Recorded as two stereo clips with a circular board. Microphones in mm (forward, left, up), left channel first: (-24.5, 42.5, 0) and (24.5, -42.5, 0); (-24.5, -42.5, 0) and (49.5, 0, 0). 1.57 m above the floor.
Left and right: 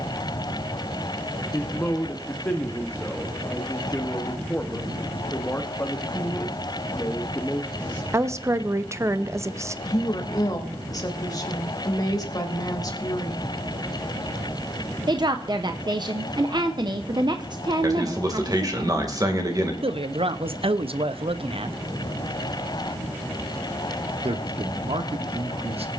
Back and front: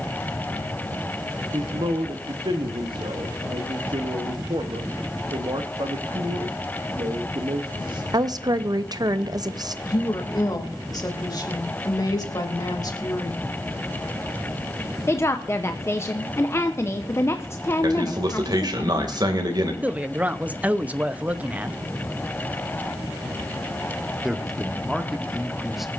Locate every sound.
1.5 s a man speaking: 45° left, 1.0 m
8.1 s a woman speaking: 5° right, 0.6 m
9.8 s a woman speaking: 170° left, 2.5 m
15.1 s a woman speaking: 95° right, 0.7 m
17.8 s a man speaking: 10° right, 2.5 m
19.8 s a man speaking: 45° right, 0.7 m
24.2 s a man speaking: 55° right, 1.2 m